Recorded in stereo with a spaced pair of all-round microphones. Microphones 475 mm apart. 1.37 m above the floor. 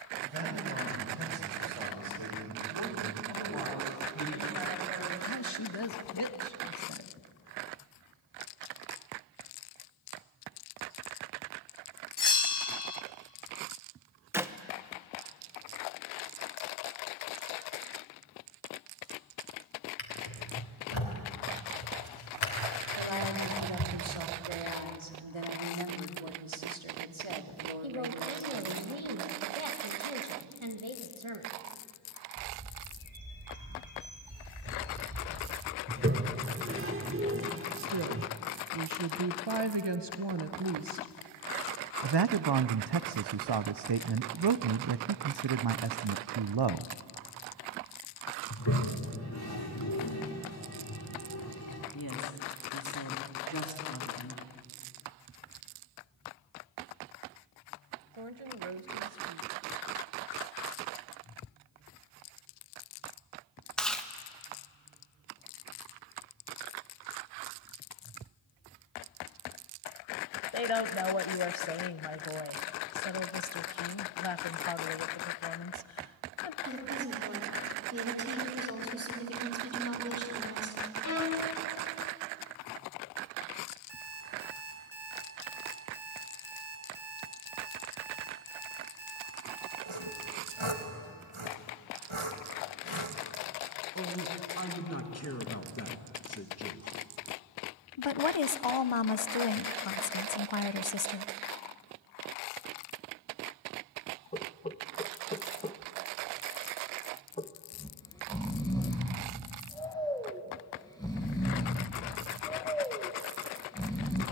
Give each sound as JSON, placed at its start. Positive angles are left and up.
{"t": 0.2, "sound": "a man speaking", "side_deg": -90, "distance_m": 6.0}
{"t": 3.3, "sound": "a man speaking", "side_deg": 70, "distance_m": 7.5}
{"t": 5.2, "sound": "a woman speaking", "side_deg": 60, "distance_m": 1.5}
{"t": 12.2, "sound": "a bell", "side_deg": 55, "distance_m": 0.7}
{"t": 14.3, "sound": "a clap", "side_deg": -5, "distance_m": 0.8}
{"t": 20.0, "sound": "a drawer", "side_deg": 75, "distance_m": 3.0}
{"t": 23.0, "sound": "a woman speaking", "side_deg": -80, "distance_m": 2.5}
{"t": 27.8, "sound": "a woman speaking", "side_deg": -80, "distance_m": 2.0}
{"t": 32.4, "sound": "a bird", "side_deg": -45, "distance_m": 6.0}
{"t": 35.9, "sound": "a toilet flushing", "side_deg": -25, "distance_m": 1.1}
{"t": 37.8, "sound": "a woman speaking", "side_deg": -60, "distance_m": 0.9}
{"t": 42.0, "sound": "a man speaking", "side_deg": -55, "distance_m": 0.5}
{"t": 48.5, "sound": "a toilet flushing", "side_deg": 50, "distance_m": 2.5}
{"t": 51.9, "sound": "a woman speaking", "side_deg": 45, "distance_m": 2.5}
{"t": 58.2, "sound": "a woman speaking", "side_deg": -85, "distance_m": 1.2}
{"t": 63.8, "sound": "chewing", "side_deg": 0, "distance_m": 1.2}
{"t": 70.5, "sound": "a woman speaking", "side_deg": 70, "distance_m": 0.9}
{"t": 76.6, "sound": "a woman speaking", "side_deg": -30, "distance_m": 3.0}
{"t": 81.0, "sound": "a violin", "side_deg": -35, "distance_m": 3.0}
{"t": 83.9, "sound": "an alarm clock", "side_deg": -65, "distance_m": 3.5}
{"t": 89.9, "sound": "sawing", "side_deg": -85, "distance_m": 1.8}
{"t": 94.0, "sound": "a man speaking", "side_deg": 30, "distance_m": 2.0}
{"t": 98.0, "sound": "a woman speaking", "side_deg": 65, "distance_m": 0.6}
{"t": 104.3, "sound": "knocking", "side_deg": 15, "distance_m": 0.8}
{"t": 107.7, "sound": "snoring", "side_deg": 10, "distance_m": 1.7}